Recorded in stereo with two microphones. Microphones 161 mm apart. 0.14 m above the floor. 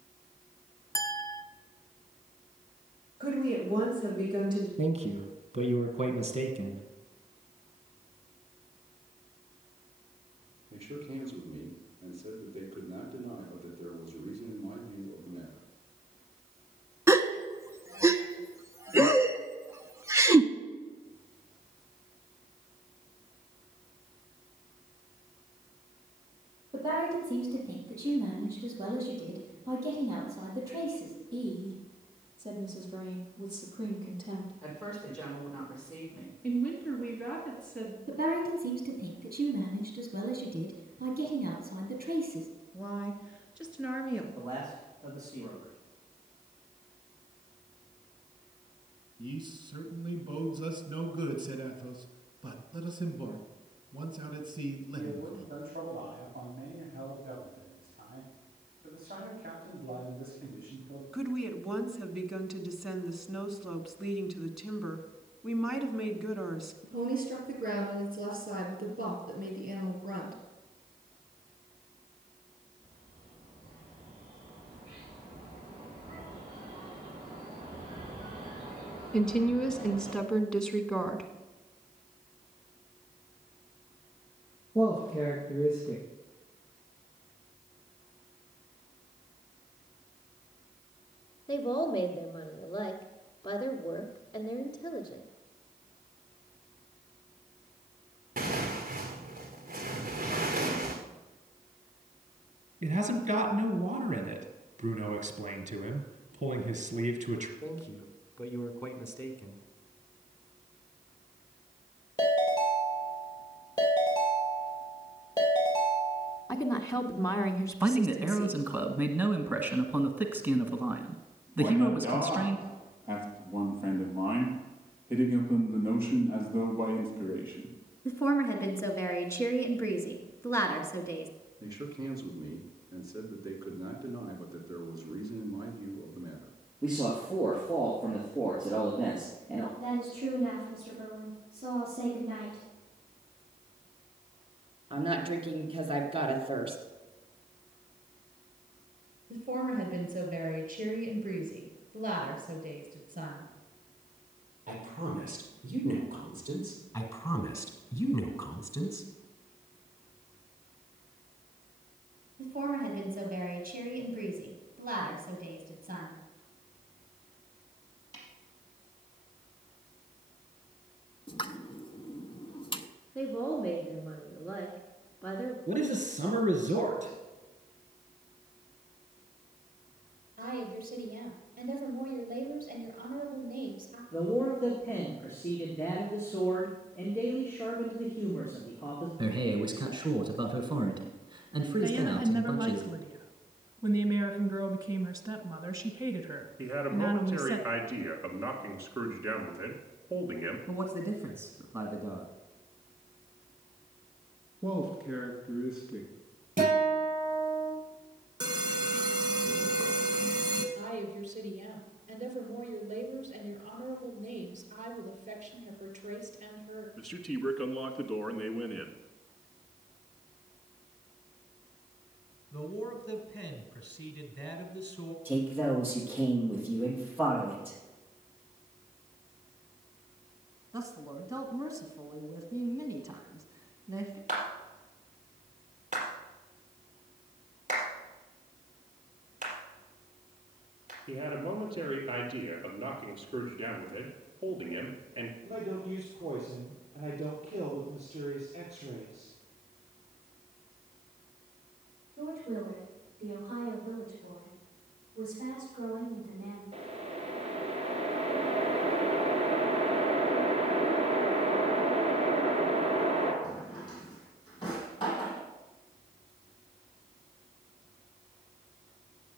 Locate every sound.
0.9 s a clink: 20° left (ahead or behind), 0.7 m
3.2 s a woman speaking: 30° right (ahead or behind), 7 m
4.8 s a man speaking: 45° right (ahead or behind), 2 m
10.7 s a man speaking: 40° right (ahead or behind), 3 m
17.1 s a gasp: 15° right (ahead or behind), 0.7 m
26.7 s a woman speaking: 20° right (ahead or behind), 5.5 m
31.3 s a woman speaking: 30° right (ahead or behind), 4 m
34.6 s a woman speaking: 5° left (ahead or behind), 6.5 m
36.4 s a woman speaking: 5° left (ahead or behind), 2.5 m
38.1 s a woman speaking: 65° right (ahead or behind), 3.5 m
42.7 s a woman speaking: 5° right (ahead or behind), 2.5 m
44.4 s a man speaking: 20° right (ahead or behind), 5.5 m
49.2 s a man speaking: 30° right (ahead or behind), 1.7 m
55.0 s a man speaking: 65° right (ahead or behind), 7 m
61.1 s a woman speaking: centre (ahead or behind), 1.2 m
66.8 s a woman speaking: 65° right (ahead or behind), 4 m
72.8 s a bird: 25° right (ahead or behind), 5 m
79.1 s a woman speaking: 5° left (ahead or behind), 1.0 m
84.8 s a man speaking: 25° left (ahead or behind), 5 m
91.5 s a woman speaking: 30° left (ahead or behind), 1.1 m
98.4 s tearing paper: 60° right (ahead or behind), 2.5 m
102.8 s a man speaking: 50° right (ahead or behind), 1.7 m
107.6 s a man speaking: 15° left (ahead or behind), 1.1 m
112.2 s a ringtone: 25° left (ahead or behind), 2.5 m
116.5 s a woman speaking: 20° left (ahead or behind), 1.0 m
117.8 s a man speaking: 10° right (ahead or behind), 1.1 m
121.6 s a man speaking: 15° right (ahead or behind), 3.5 m
128.1 s a woman speaking: 15° left (ahead or behind), 1.7 m
131.6 s a man speaking: 25° right (ahead or behind), 2.0 m
136.8 s a man speaking: 5° right (ahead or behind), 3 m
139.8 s a woman speaking: 35° right (ahead or behind), 5.5 m
144.9 s a woman speaking: 35° right (ahead or behind), 1.9 m
149.3 s a woman speaking: 60° right (ahead or behind), 2.5 m
154.7 s a woman speaking: 55° right (ahead or behind), 4 m
156.9 s a woman speaking: 20° left (ahead or behind), 1.7 m
162.4 s a woman speaking: 60° right (ahead or behind), 4 m
168.1 s a snare drum: 20° left (ahead or behind), 4 m
171.3 s a pop: 35° left (ahead or behind), 0.6 m
173.2 s a woman speaking: 5° left (ahead or behind), 2.0 m
175.7 s a man speaking: 50° right (ahead or behind), 2.5 m
180.4 s a woman speaking: 60° right (ahead or behind), 3 m
184.1 s a man speaking: 15° left (ahead or behind), 2 m
189.2 s a man speaking: 30° right (ahead or behind), 1.1 m
191.8 s a woman speaking: 20° right (ahead or behind), 1.2 m
196.6 s a man speaking: 15° right (ahead or behind), 1.8 m
200.7 s a man speaking: 15° right (ahead or behind), 1.6 m
204.6 s a man speaking: 5° right (ahead or behind), 1.6 m
206.6 s a guitar: 55° right (ahead or behind), 4.5 m
208.4 s an alarm: 25° right (ahead or behind), 1.5 m
210.8 s a woman speaking: 50° right (ahead or behind), 2.5 m
217.0 s a man speaking: centre (ahead or behind), 1.3 m
222.5 s a man speaking: 20° left (ahead or behind), 1.4 m
225.2 s a man speaking: 10° right (ahead or behind), 4 m
230.7 s a man speaking: 20° right (ahead or behind), 1.6 m
234.3 s a clap: 50° right (ahead or behind), 3.5 m
241.1 s a man speaking: 30° right (ahead or behind), 2.5 m
245.4 s a man speaking: 45° right (ahead or behind), 2 m
252.2 s a woman speaking: 50° right (ahead or behind), 7 m
256.7 s a whoosh: 40° right (ahead or behind), 1.6 m
263.4 s a drawer: 30° left (ahead or behind), 3 m